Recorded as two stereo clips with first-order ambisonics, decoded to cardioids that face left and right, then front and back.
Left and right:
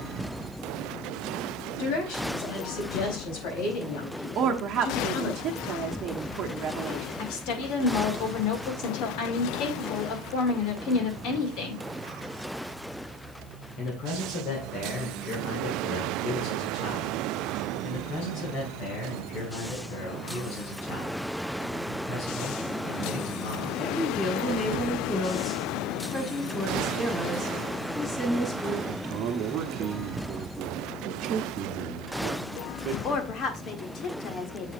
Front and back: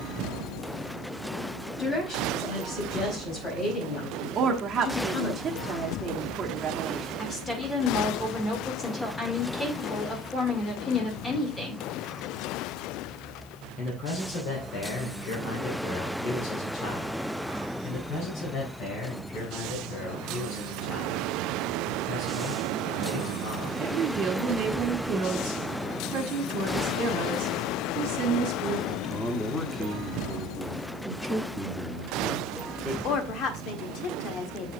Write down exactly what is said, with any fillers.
Directions and suggestions for aiding you. Or perhaps become a Tiftar has made important revelations. I've studied and mulled over notebooks until I'm incapable of forming an opinion of anything. In the presence of that fair and pure-minded girl, he was as a child. In the presence of that fair and pure-minded girl, he was as a child. Every deal who made him fields, trudging toward his heroes, who send this group. On the working. Or perhaps maybe Tiftar has made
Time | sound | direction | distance
1.8 | a woman speaking | 65° left | 4.5 m
4.3 | a woman speaking | 125° right | 0.8 m
7.2 | a woman speaking | 75° left | 2 m
13.8 | a man speaking | 45° left | 2.5 m
17.8 | a man speaking | 35° left | 4 m
23.8 | a woman speaking | 160° left | 1.7 m
28.9 | a man speaking | 75° right | 1.1 m
33.0 | a woman speaking | 40° left | 1.3 m